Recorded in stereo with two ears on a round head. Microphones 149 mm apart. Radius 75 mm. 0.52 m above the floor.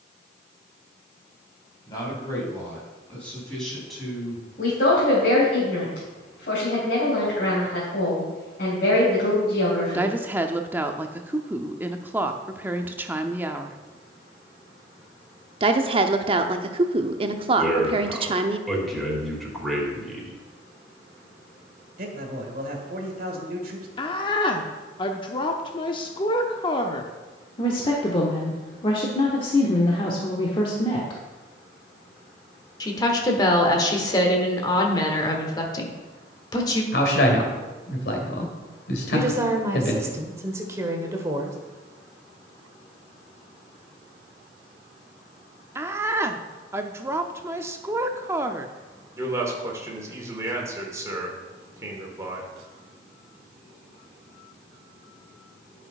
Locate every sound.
1.9 s a man speaking: 20° left (ahead or behind), 3.5 m; by 4.5 s 5° right (ahead or behind), 4.5 m
4.6 s a woman speaking: 60° left (ahead or behind), 3.5 m
9.9 s a woman speaking: 10° right (ahead or behind), 0.6 m
15.6 s a woman speaking: 35° right (ahead or behind), 0.8 m
17.6 s a man speaking: centre (ahead or behind), 2 m
22.0 s a man speaking: 55° right (ahead or behind), 1.9 m
24.0 s a woman speaking: 30° left (ahead or behind), 0.7 m
27.6 s a woman speaking: 30° left (ahead or behind), 1.1 m
32.8 s a woman speaking: 25° left (ahead or behind), 1.5 m
36.9 s a man speaking: 65° left (ahead or behind), 2.5 m
39.1 s a woman speaking: 20° right (ahead or behind), 1.4 m
45.8 s a woman speaking: 15° right (ahead or behind), 0.6 m
49.2 s a man speaking: 20° right (ahead or behind), 2.0 m